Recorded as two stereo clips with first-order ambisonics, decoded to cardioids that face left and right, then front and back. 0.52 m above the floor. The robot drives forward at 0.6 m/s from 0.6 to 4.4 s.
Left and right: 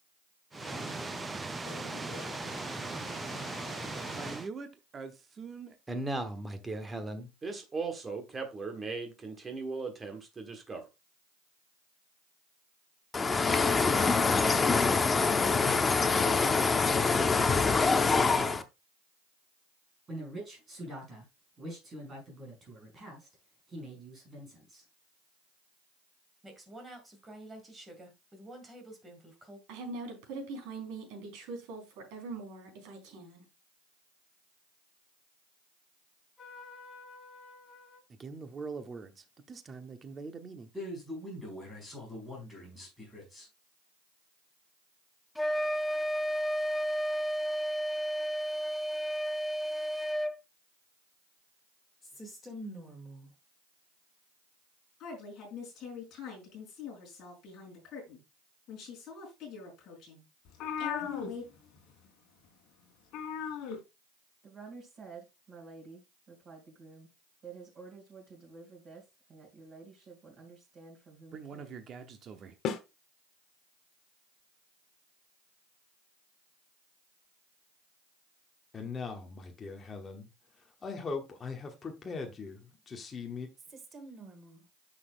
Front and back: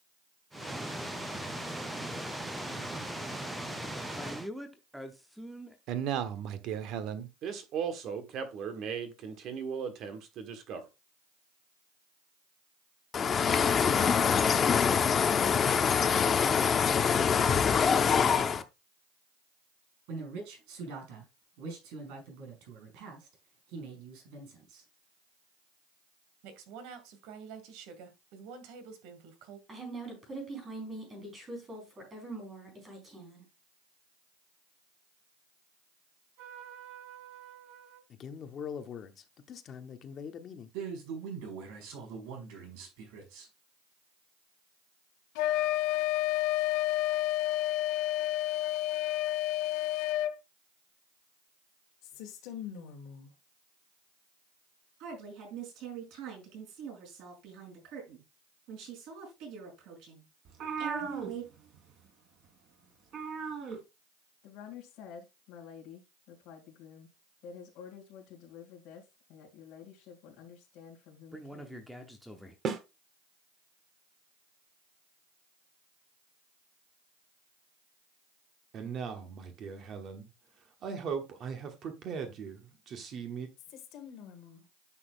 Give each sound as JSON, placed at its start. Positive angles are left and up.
{"t": 4.2, "sound": "a man speaking", "azimuth_deg": -55, "distance_m": 0.7}
{"t": 5.9, "sound": "a man speaking", "azimuth_deg": -170, "distance_m": 1.1}
{"t": 7.4, "sound": "a man speaking", "azimuth_deg": -160, "distance_m": 1.6}
{"t": 13.1, "sound": "a bird", "azimuth_deg": 30, "distance_m": 0.6}
{"t": 20.1, "sound": "a man speaking", "azimuth_deg": -160, "distance_m": 5.0}
{"t": 26.4, "sound": "a woman speaking", "azimuth_deg": -170, "distance_m": 2.0}
{"t": 29.7, "sound": "a woman speaking", "azimuth_deg": -105, "distance_m": 4.0}
{"t": 36.4, "sound": "a trumpet", "azimuth_deg": 165, "distance_m": 4.5}
{"t": 38.1, "sound": "a man speaking", "azimuth_deg": -30, "distance_m": 0.9}
{"t": 40.7, "sound": "a man speaking", "azimuth_deg": 180, "distance_m": 5.0}
{"t": 45.4, "sound": "a flute", "azimuth_deg": 5, "distance_m": 0.6}
{"t": 52.0, "sound": "a woman speaking", "azimuth_deg": 5, "distance_m": 1.7}
{"t": 55.0, "sound": "a woman speaking", "azimuth_deg": 145, "distance_m": 5.5}
{"t": 60.5, "sound": "a cat meowing", "azimuth_deg": 130, "distance_m": 2.5}
{"t": 64.4, "sound": "a woman speaking", "azimuth_deg": -35, "distance_m": 3.0}
{"t": 71.3, "sound": "a man speaking", "azimuth_deg": -85, "distance_m": 0.8}
{"t": 72.7, "sound": "a snare drum", "azimuth_deg": 130, "distance_m": 1.1}
{"t": 78.7, "sound": "a man speaking", "azimuth_deg": 150, "distance_m": 1.1}
{"t": 83.6, "sound": "a woman speaking", "azimuth_deg": -30, "distance_m": 2.0}